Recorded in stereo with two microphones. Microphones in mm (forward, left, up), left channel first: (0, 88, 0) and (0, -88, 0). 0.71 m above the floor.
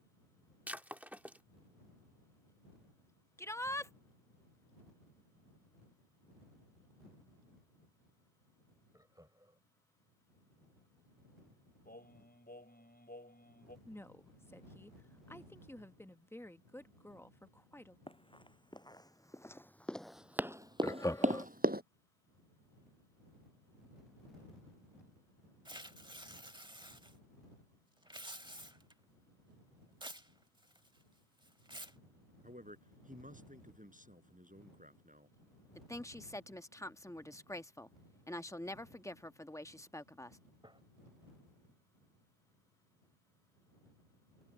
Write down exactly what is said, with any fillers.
Get off! No, said he. I think you have been a very good girl for quite a However, he must think of himself and his own craft now. The things she said to Miss Thompson were disgraceful, and I shall never forgive her for the way she spoke of us.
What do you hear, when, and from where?
0.7 s breaking glass: 10° right (ahead or behind)
3.4 s a shout: 15° left (ahead or behind)
8.9 s laughter: 20° right (ahead or behind)
11.8 s singing: 60° left (ahead or behind)
13.9 s a woman speaking: 15° left (ahead or behind)
18.1 s running footsteps: 30° left (ahead or behind); by 21.8 s 60° right (ahead or behind)
20.8 s laughter: 20° left (ahead or behind)
25.6 s tearing paper: 25° right (ahead or behind)
32.4 s a man speaking: 50° right (ahead or behind)
35.8 s a woman speaking: 20° left (ahead or behind)
40.6 s a gunshot: 30° right (ahead or behind)